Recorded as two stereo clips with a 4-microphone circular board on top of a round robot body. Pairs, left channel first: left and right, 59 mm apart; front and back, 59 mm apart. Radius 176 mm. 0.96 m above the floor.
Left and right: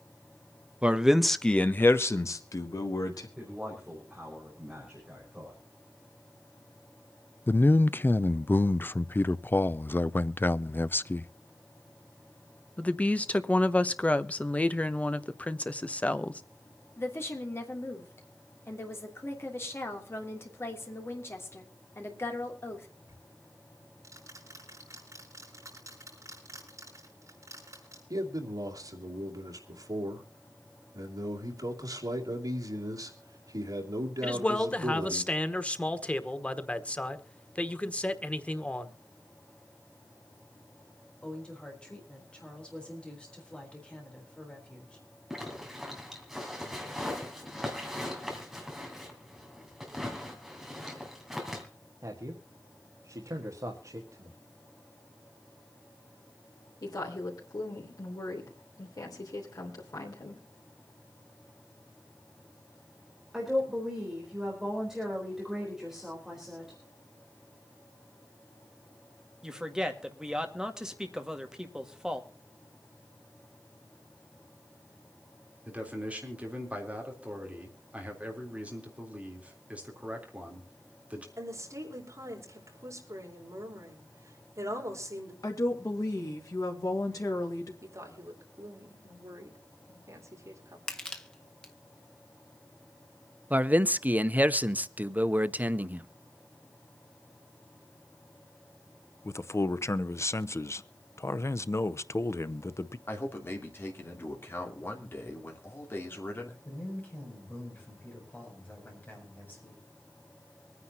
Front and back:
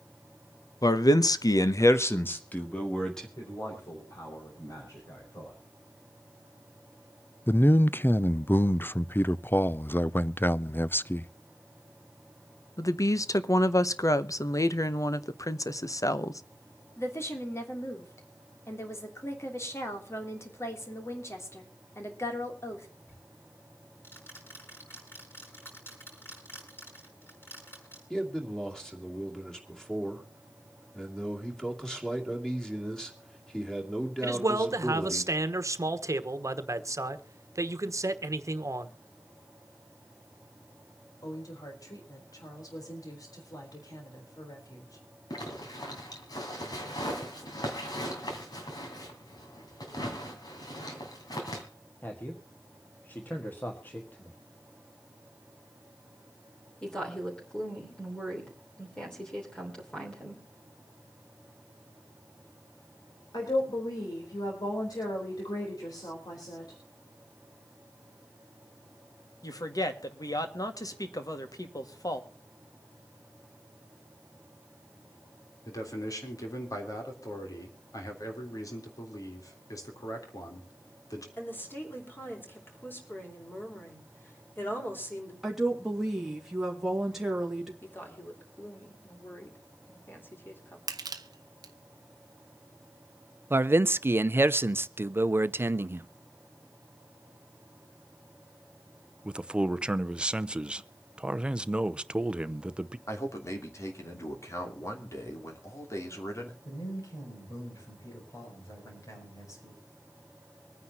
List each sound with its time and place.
0.8 s a man speaking: 20° right, 1.0 m; by 3.3 s 80° left, 1.6 m
3.4 s a man speaking: 10° right, 5.5 m
7.5 s a man speaking: 45° left, 0.7 m
12.8 s a woman speaking: 25° left, 1.0 m
17.0 s a woman speaking: 40° left, 3 m
23.0 s ticking: 55° right, 5.5 m
28.1 s a man speaking: 85° right, 2.5 m
34.2 s a man speaking: 155° left, 1.4 m
41.2 s a woman speaking: 15° left, 3.5 m
45.3 s a zipper: 5° right, 2.5 m
52.0 s a man speaking: 60° right, 1.7 m
56.8 s a woman speaking: 75° left, 3 m
63.3 s a woman speaking: 5° right, 4 m
69.4 s a woman speaking: 10° right, 2.0 m
75.7 s a man speaking: 20° right, 3.5 m
81.4 s a woman speaking: 55° right, 4.5 m
85.4 s a woman speaking: 95° left, 2 m
87.8 s a woman speaking: 55° right, 3.5 m
90.9 s crushing: 165° left, 0.6 m
93.5 s a man speaking: 145° right, 0.9 m
99.2 s a man speaking: 110° left, 0.9 m
103.1 s a man speaking: 40° left, 3 m
106.7 s a man speaking: 30° left, 7.5 m